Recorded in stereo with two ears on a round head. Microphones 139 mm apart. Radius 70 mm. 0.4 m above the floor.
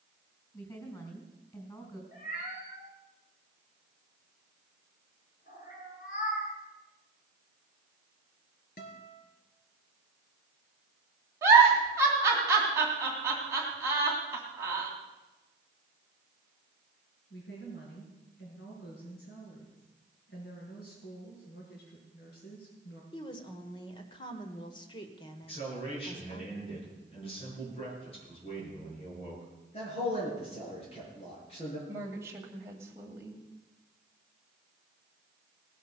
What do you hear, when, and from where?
0.5 s a woman speaking: 25° left (ahead or behind), 3.5 m
2.1 s a cat meowing: 55° left (ahead or behind), 3.5 m
8.8 s a guitar: 60° left (ahead or behind), 2.5 m
11.4 s a giggle: 20° right (ahead or behind), 2.5 m
17.3 s a woman speaking: 70° left (ahead or behind), 6 m
23.1 s a woman speaking: 30° left (ahead or behind), 1.6 m
25.4 s a man speaking: 40° left (ahead or behind), 6.5 m
29.7 s a man speaking: 40° left (ahead or behind), 6 m
31.9 s a woman speaking: 20° right (ahead or behind), 2 m